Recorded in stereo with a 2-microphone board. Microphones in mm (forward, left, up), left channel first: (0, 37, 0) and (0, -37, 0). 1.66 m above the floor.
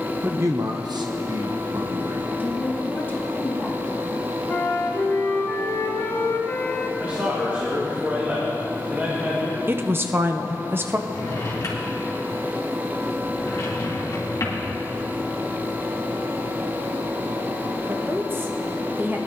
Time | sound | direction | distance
0.2 | a man speaking | 25° right (ahead or behind) | 0.6 m
2.3 | a woman speaking | 25° left (ahead or behind) | 2 m
4.5 | a flute | 25° left (ahead or behind) | 3.5 m
7.0 | a man speaking | 25° right (ahead or behind) | 1.7 m
9.7 | a woman speaking | 30° right (ahead or behind) | 0.6 m
11.1 | a drawer | 45° left (ahead or behind) | 3 m
17.9 | a woman speaking | 25° right (ahead or behind) | 1.3 m